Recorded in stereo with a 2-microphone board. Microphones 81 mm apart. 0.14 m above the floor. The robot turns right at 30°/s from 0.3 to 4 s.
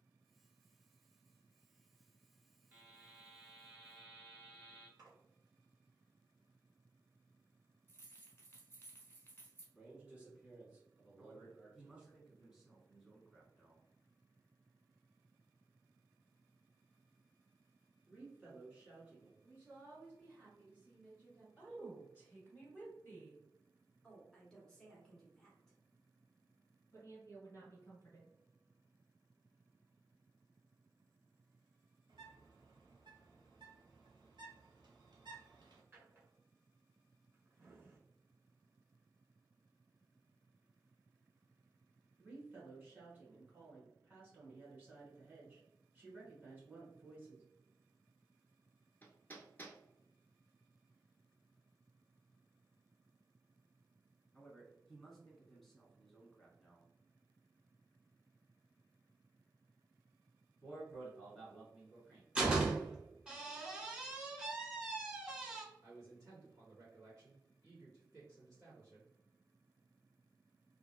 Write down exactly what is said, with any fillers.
Strange disappearance of a London artist. He must think of himself in his own crap doll. Three fellows shouting. We shall always be happy to see Major Duncan. Oh, take me with thee. Oh, I don't say I can do that. But Anthea would not be comforted. Three fellows shouting and calling passed on the other side of the hedge. She recognized one of the voices. However, he must think of himself in his own crap now. War protocol about welcoming Ukraine. I was intent upon the recollection, eager to fix and establish it.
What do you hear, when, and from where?
2.7 s a buzzer: 30° right, 0.9 m; by 4.9 s 10° left, 0.9 m
5.0 s a splash: 50° right (ahead or behind), 1.9 m
7.9 s keys jangling: 25° left (ahead or behind), 0.8 m
9.8 s a man speaking: 15° right (ahead or behind), 1.1 m
11.2 s a man speaking: 5° right (ahead or behind), 1.3 m
18.1 s a woman speaking: 15° right (ahead or behind), 1.0 m
19.4 s a woman speaking: 20° right (ahead or behind), 1.2 m
21.6 s a woman speaking: 15° right (ahead or behind), 1.6 m
24.0 s a woman speaking: 10° left (ahead or behind), 1.1 m
26.9 s a woman speaking: 30° left (ahead or behind), 1.2 m
32.1 s a bird: 70° right (ahead or behind), 0.9 m
35.9 s a drawer: 30° right (ahead or behind), 1.1 m
42.2 s a woman speaking: 25° right (ahead or behind), 1.3 m
49.0 s hammering: 25° left (ahead or behind), 0.6 m
54.3 s a man speaking: 5° left (ahead or behind), 1.2 m
60.6 s a man speaking: 10° right (ahead or behind), 1.2 m
62.4 s a door slam: 10° right (ahead or behind), 0.8 m
65.8 s a man speaking: 40° right (ahead or behind), 1.9 m